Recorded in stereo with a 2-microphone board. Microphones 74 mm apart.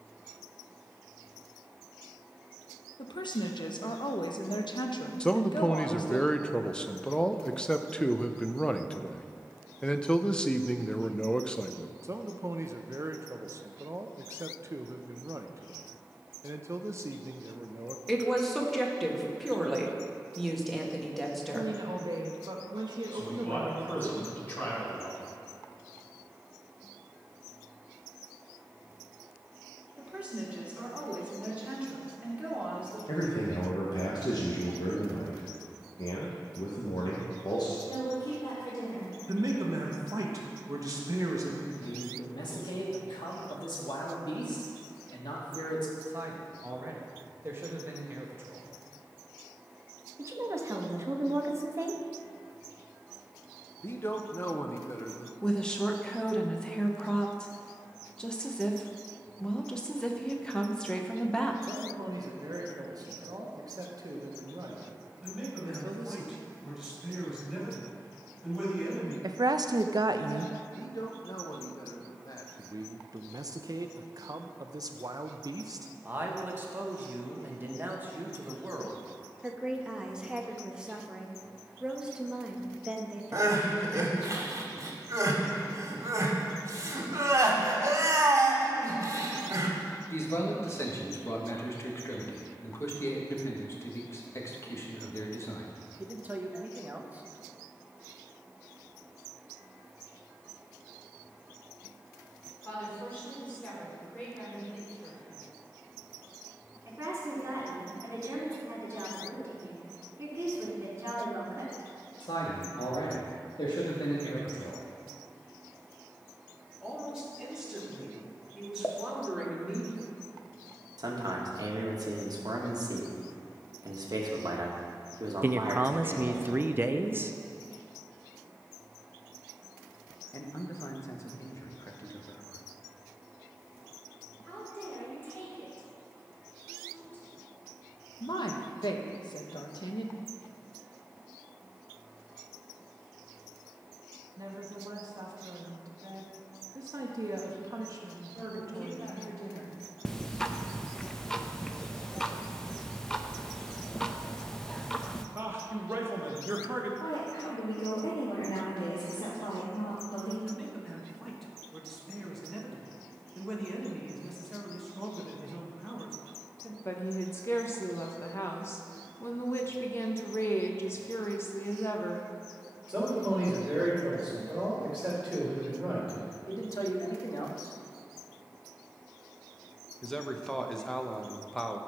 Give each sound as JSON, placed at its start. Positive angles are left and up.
{"t": 3.0, "sound": "a woman speaking", "side_deg": 80, "distance_m": 0.9}
{"t": 5.2, "sound": "a man speaking", "side_deg": 10, "distance_m": 0.5}
{"t": 12.0, "sound": "a man speaking", "side_deg": -40, "distance_m": 0.7}
{"t": 18.1, "sound": "a woman speaking", "side_deg": 0, "distance_m": 1.5}
{"t": 21.5, "sound": "a woman speaking", "side_deg": -70, "distance_m": 1.3}
{"t": 23.1, "sound": "a man speaking", "side_deg": 25, "distance_m": 4.0}
{"t": 30.0, "sound": "a woman speaking", "side_deg": -15, "distance_m": 2.5}
{"t": 33.1, "sound": "a man speaking", "side_deg": 60, "distance_m": 1.3}
{"t": 37.9, "sound": "a woman speaking", "side_deg": 40, "distance_m": 4.0}
{"t": 39.3, "sound": "a man speaking", "side_deg": -50, "distance_m": 1.3}
{"t": 41.7, "sound": "a man speaking", "side_deg": 80, "distance_m": 2.5}
{"t": 46.1, "sound": "a man speaking", "side_deg": -35, "distance_m": 1.3}
{"t": 50.2, "sound": "a woman speaking", "side_deg": -40, "distance_m": 1.1}
{"t": 53.8, "sound": "a man speaking", "side_deg": 30, "distance_m": 0.8}
{"t": 55.4, "sound": "a woman speaking", "side_deg": 10, "distance_m": 1.0}
{"t": 61.6, "sound": "a man speaking", "side_deg": -55, "distance_m": 1.3}
{"t": 65.2, "sound": "a man speaking", "side_deg": 0, "distance_m": 4.5}
{"t": 69.2, "sound": "a woman speaking", "side_deg": -60, "distance_m": 0.5}
{"t": 70.8, "sound": "a man speaking", "side_deg": 55, "distance_m": 1.4}
{"t": 72.6, "sound": "a man speaking", "side_deg": -55, "distance_m": 0.7}
{"t": 76.0, "sound": "a man speaking", "side_deg": -30, "distance_m": 1.4}
{"t": 79.4, "sound": "a woman speaking", "side_deg": -10, "distance_m": 1.1}
{"t": 83.3, "sound": "crying", "side_deg": -45, "distance_m": 1.7}
{"t": 90.1, "sound": "a man speaking", "side_deg": 35, "distance_m": 1.6}
{"t": 96.0, "sound": "a man speaking", "side_deg": -20, "distance_m": 1.1}
{"t": 102.7, "sound": "a woman speaking", "side_deg": 20, "distance_m": 4.5}
{"t": 106.8, "sound": "a woman speaking", "side_deg": -40, "distance_m": 4.0}
{"t": 112.2, "sound": "a man speaking", "side_deg": 85, "distance_m": 1.5}
{"t": 116.8, "sound": "a woman speaking", "side_deg": -10, "distance_m": 2.5}
{"t": 118.8, "sound": "a pop", "side_deg": 35, "distance_m": 0.8}
{"t": 121.0, "sound": "a man speaking", "side_deg": -60, "distance_m": 1.6}
{"t": 125.4, "sound": "a man speaking", "side_deg": -30, "distance_m": 0.6}
{"t": 130.3, "sound": "a man speaking", "side_deg": 40, "distance_m": 1.2}
{"t": 134.4, "sound": "a woman speaking", "side_deg": 25, "distance_m": 4.0}
{"t": 138.2, "sound": "a woman speaking", "side_deg": 75, "distance_m": 1.1}
{"t": 144.4, "sound": "a woman speaking", "side_deg": -50, "distance_m": 1.6}
{"t": 148.3, "sound": "a woman speaking", "side_deg": 30, "distance_m": 3.0}
{"t": 150.1, "sound": "ticking", "side_deg": 5, "distance_m": 0.5}
{"t": 155.3, "sound": "a man speaking", "side_deg": -35, "distance_m": 1.6}
{"t": 157.0, "sound": "a woman speaking", "side_deg": 80, "distance_m": 2.0}
{"t": 160.4, "sound": "a man speaking", "side_deg": 5, "distance_m": 1.4}
{"t": 166.8, "sound": "a woman speaking", "side_deg": 35, "distance_m": 1.1}
{"t": 172.9, "sound": "a man speaking", "side_deg": -15, "distance_m": 3.5}
{"t": 176.5, "sound": "a man speaking", "side_deg": 45, "distance_m": 1.5}
{"t": 180.0, "sound": "a man speaking", "side_deg": 5, "distance_m": 0.9}